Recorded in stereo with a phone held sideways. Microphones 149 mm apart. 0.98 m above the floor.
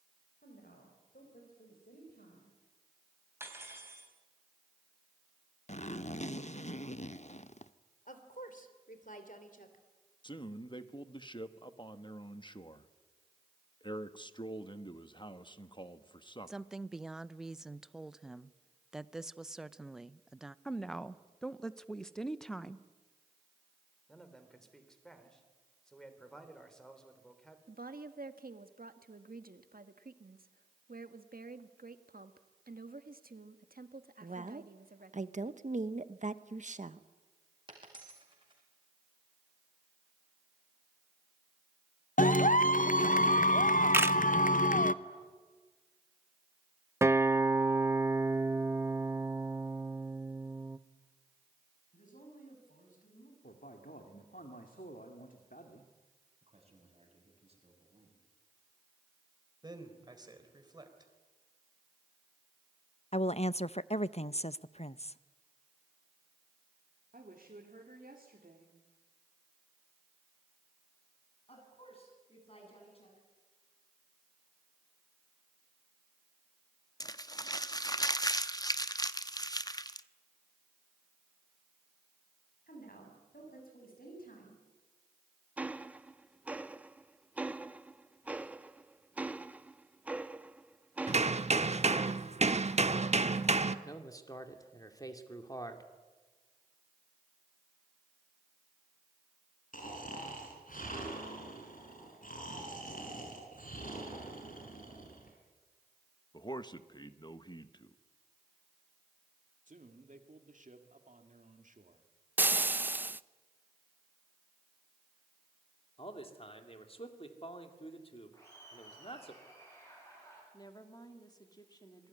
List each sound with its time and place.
0.4 s a woman speaking: 85° left, 5 m
3.4 s cutlery clinking: 15° right (ahead or behind), 4 m
5.7 s a zipper: 50° left (ahead or behind), 0.7 m
8.1 s a woman speaking: 60° left (ahead or behind), 3.5 m
10.2 s a man speaking: 30° left (ahead or behind), 1.2 m
16.5 s a woman speaking: 5° right (ahead or behind), 0.7 m
20.6 s a woman speaking: 5° left (ahead or behind), 0.8 m
24.1 s a man speaking: 5° left (ahead or behind), 4 m
27.7 s a woman speaking: 75° right (ahead or behind), 1.6 m
34.2 s a woman speaking: 55° right (ahead or behind), 1.1 m
37.7 s a dropped coin: 30° right (ahead or behind), 4.5 m
42.2 s a clap: 60° left (ahead or behind), 0.7 m
43.9 s a camera shutter: 15° right (ahead or behind), 0.8 m
47.0 s a guitar: 15° right (ahead or behind), 0.8 m
51.9 s a man speaking: 60° left (ahead or behind), 6 m
53.4 s a man speaking: 65° left (ahead or behind), 2.5 m
56.4 s a man speaking: 45° right (ahead or behind), 7 m
59.6 s a man speaking: 30° right (ahead or behind), 4 m
63.1 s a woman speaking: 45° left (ahead or behind), 0.6 m
67.1 s a woman speaking: 70° right (ahead or behind), 3 m
71.5 s a woman speaking: 40° left (ahead or behind), 10 m
77.0 s crumpling: 25° left (ahead or behind), 0.8 m
82.7 s a woman speaking: 75° left (ahead or behind), 8.5 m
85.6 s ticking: 10° right (ahead or behind), 0.7 m
91.1 s hammering: 45° right (ahead or behind), 0.9 m
93.8 s a man speaking: 25° left (ahead or behind), 2.5 m
99.7 s snoring: 65° left (ahead or behind), 5.5 m
106.3 s a man speaking: 30° left (ahead or behind), 1.1 m
109.7 s a man speaking: 60° right (ahead or behind), 2 m
112.4 s frying: 15° right (ahead or behind), 0.5 m
116.0 s a man speaking: 40° left (ahead or behind), 3 m
118.3 s laughter: 25° left (ahead or behind), 9.5 m
120.5 s a woman speaking: 25° left (ahead or behind), 2.5 m